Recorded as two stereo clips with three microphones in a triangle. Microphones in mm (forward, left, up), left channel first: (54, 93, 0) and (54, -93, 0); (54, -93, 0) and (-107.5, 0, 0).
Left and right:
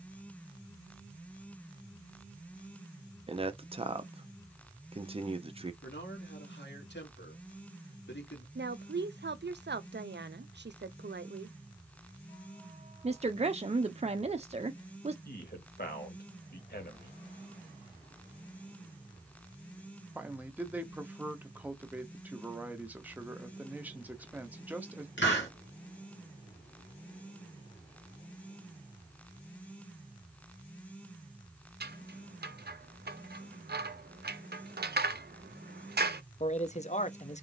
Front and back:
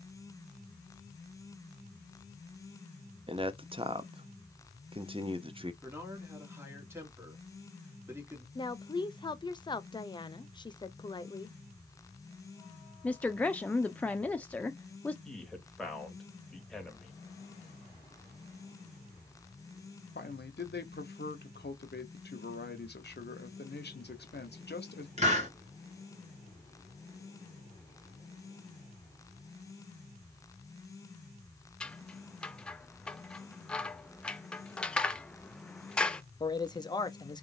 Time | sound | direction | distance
3.3 | a man speaking | 150° right | 0.8 m
5.8 | a man speaking | 75° left | 2 m
8.6 | a woman speaking | 95° right | 0.6 m
13.0 | a woman speaking | 110° right | 0.5 m
15.2 | a man speaking | 60° left | 2 m
20.1 | a man speaking | 10° right | 1.2 m
25.2 | a hiss | 100° left | 2 m
31.8 | scissors | 115° right | 0.6 m
36.4 | a man speaking | 35° left | 0.7 m